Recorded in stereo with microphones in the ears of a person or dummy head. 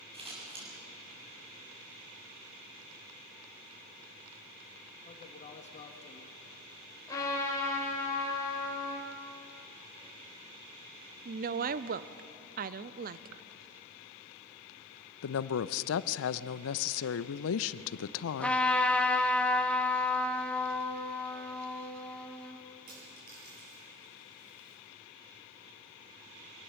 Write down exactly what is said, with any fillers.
No, I won't. I don't like it. The number of steps has no necessary relation to the time.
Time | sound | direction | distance
0.1 | scissors | 35° right (ahead or behind) | 6 m
5.0 | a man speaking | 35° left (ahead or behind) | 1.9 m
7.1 | a trumpet | 20° left (ahead or behind) | 4.5 m
11.2 | a woman speaking | 45° right (ahead or behind) | 0.6 m
15.2 | a woman speaking | 75° left (ahead or behind) | 0.6 m
18.4 | a trumpet | 5° left (ahead or behind) | 1.5 m
22.9 | a dropped coin | 50° right (ahead or behind) | 8.5 m